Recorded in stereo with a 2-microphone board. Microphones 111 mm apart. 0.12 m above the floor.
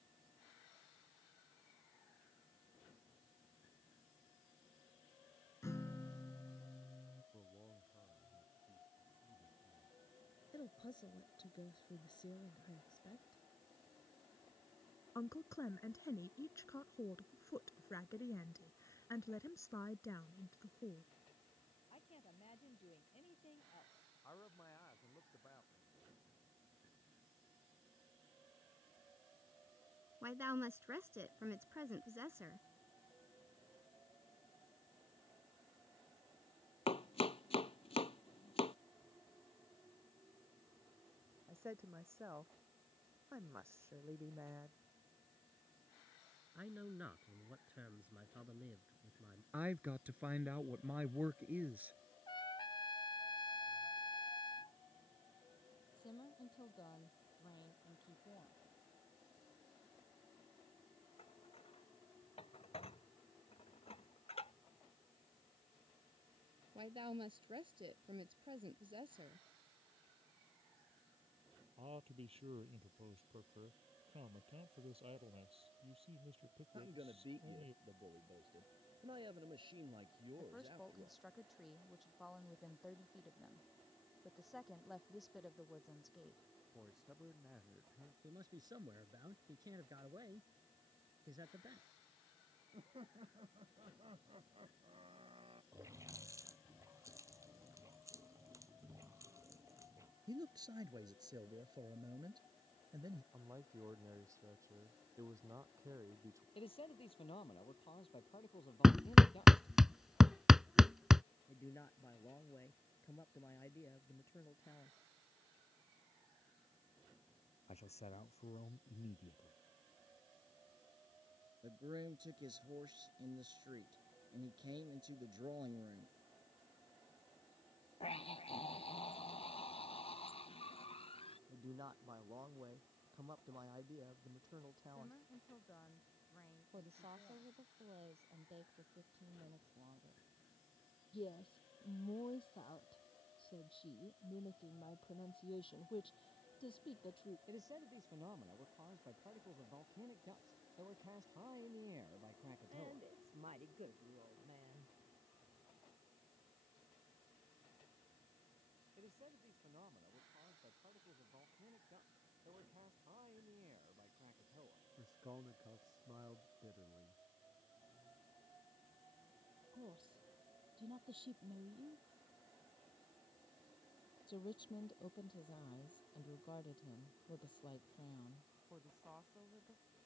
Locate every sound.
5.6 s a guitar: 30° left (ahead or behind)
7.3 s a man speaking: 15° left (ahead or behind)
10.5 s a woman speaking: 45° left (ahead or behind)
15.2 s a woman speaking: 30° left (ahead or behind)
21.9 s a woman speaking: 65° left (ahead or behind)
24.2 s a man speaking: 25° left (ahead or behind)
30.2 s a woman speaking: 25° right (ahead or behind)
36.9 s chopping: 65° left (ahead or behind)
41.5 s a woman speaking: 25° right (ahead or behind)
46.5 s a man speaking: 15° right (ahead or behind)
49.5 s a man speaking: 15° right (ahead or behind)
52.3 s a trumpet: 50° left (ahead or behind)
56.0 s a woman speaking: 45° left (ahead or behind)
61.2 s dishes clattering: 65° left (ahead or behind)
66.8 s a woman speaking: 50° right (ahead or behind)
71.8 s a man speaking: 65° right (ahead or behind)
76.7 s a man speaking: 50° right (ahead or behind)
80.4 s a woman speaking: centre (ahead or behind)
86.7 s a man speaking: 5° right (ahead or behind)
88.2 s a man speaking: 40° right (ahead or behind)
92.7 s laughter: 60° right (ahead or behind)
95.7 s a running tap: 30° right (ahead or behind)
100.3 s a man speaking: 40° right (ahead or behind)
103.3 s a man speaking: 30° right (ahead or behind)
106.5 s a man speaking: 55° left (ahead or behind)
108.8 s hammering: 5° right (ahead or behind)
111.5 s a man speaking: 25° left (ahead or behind)
117.7 s a man speaking: 80° left
121.6 s a man speaking: 45° right (ahead or behind)
128.0 s a scream: 60° left (ahead or behind)
131.5 s a man speaking: 40° right (ahead or behind)
134.9 s a woman speaking: 25° left (ahead or behind)
136.7 s a woman speaking: 70° right (ahead or behind)
141.1 s a woman speaking: 55° left (ahead or behind)
147.5 s a man speaking: 35° right (ahead or behind)
152.7 s a woman speaking: 80° right
159.0 s a man speaking: 80° right
165.0 s a man speaking: 35° right (ahead or behind)
169.7 s a woman speaking: 50° right (ahead or behind)
174.3 s a woman speaking: 45° left (ahead or behind)
178.7 s a woman speaking: 5° right (ahead or behind)